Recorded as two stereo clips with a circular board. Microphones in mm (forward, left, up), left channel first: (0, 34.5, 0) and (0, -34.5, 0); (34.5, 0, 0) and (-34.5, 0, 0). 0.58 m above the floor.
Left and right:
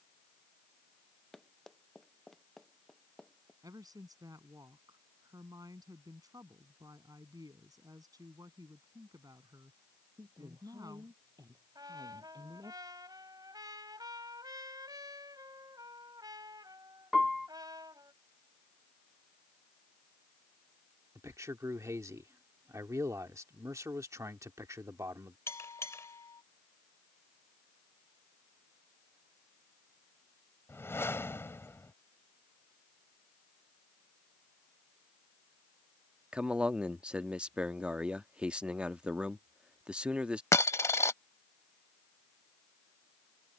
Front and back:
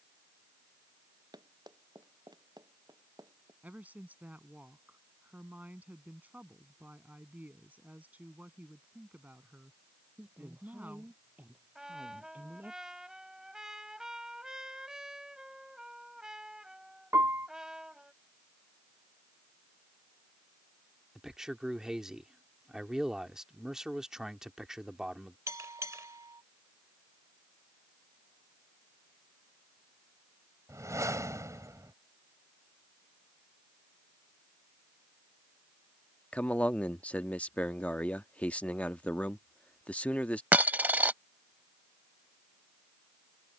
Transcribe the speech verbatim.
Ever since that walk, her mind had been troubled by ideas as to what he would think about her, and now and higher and whenever the picture grew hazy. I realized Mercer was trying to picture the bottom of "Come along then," said Miss Berengaria, hastening out of the room. "The sooner this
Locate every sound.
1.3 s running footsteps: 175° left
3.6 s a woman speaking: 115° right
10.2 s a woman speaking: 115° right
11.8 s a trumpet: 100° right
17.1 s a piano: straight behind
21.1 s a man speaking: 100° right
25.5 s a bell: 135° left
30.7 s a whoosh: 140° left
36.3 s a man speaking: 40° right
40.5 s a dropped coin: 120° left